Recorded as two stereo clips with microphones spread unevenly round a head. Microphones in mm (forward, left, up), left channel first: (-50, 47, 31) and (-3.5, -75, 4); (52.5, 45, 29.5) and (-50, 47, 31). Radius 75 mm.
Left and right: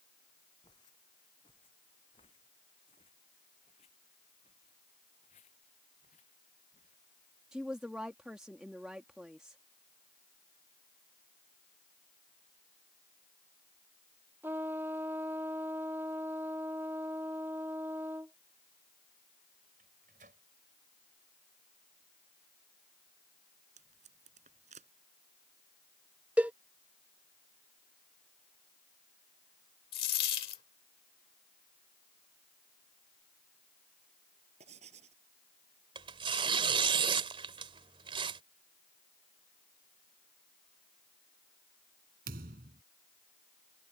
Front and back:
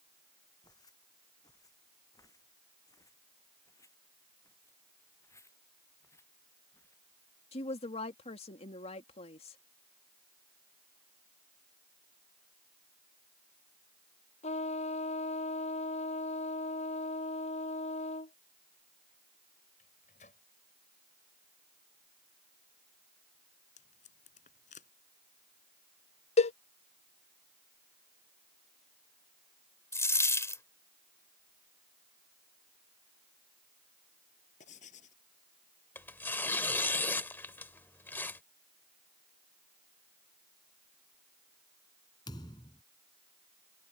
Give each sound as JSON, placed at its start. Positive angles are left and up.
{"t": 0.6, "sound": "footsteps", "azimuth_deg": 50}
{"t": 7.5, "sound": "a woman speaking", "azimuth_deg": 20}
{"t": 14.4, "sound": "a trumpet", "azimuth_deg": 10}
{"t": 19.8, "sound": "a microwave", "azimuth_deg": -25}
{"t": 23.8, "sound": "tape being pulled", "azimuth_deg": -20}
{"t": 26.4, "sound": "a cowbell", "azimuth_deg": 10}
{"t": 29.9, "sound": "a dropped coin", "azimuth_deg": 60}
{"t": 34.6, "sound": "writing", "azimuth_deg": -20}
{"t": 36.0, "sound": "tearing paper", "azimuth_deg": -50}
{"t": 42.3, "sound": "a thud", "azimuth_deg": -60}